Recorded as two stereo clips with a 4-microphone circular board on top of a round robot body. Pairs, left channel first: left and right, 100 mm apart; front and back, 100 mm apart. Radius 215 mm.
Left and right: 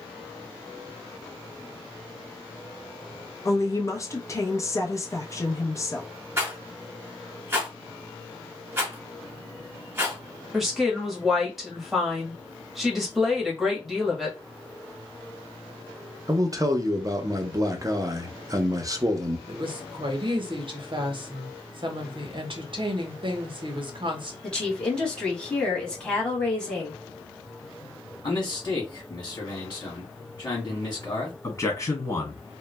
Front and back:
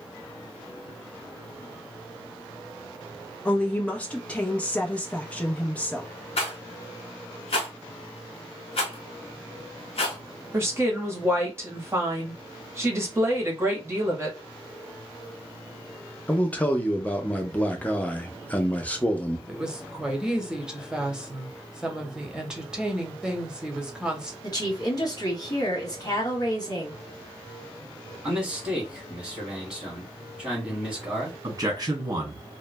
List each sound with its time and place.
3.5 s a woman speaking: 65° left, 0.8 m
6.4 s a rattle: 20° right, 0.8 m
10.5 s a woman speaking: 175° right, 1.3 m
16.3 s a man speaking: 65° right, 0.8 m
19.5 s a woman speaking: 100° right, 1.0 m
24.4 s a woman speaking: 15° left, 1.6 m
28.2 s a man speaking: 100° left, 1.6 m
31.4 s a man speaking: 145° left, 1.5 m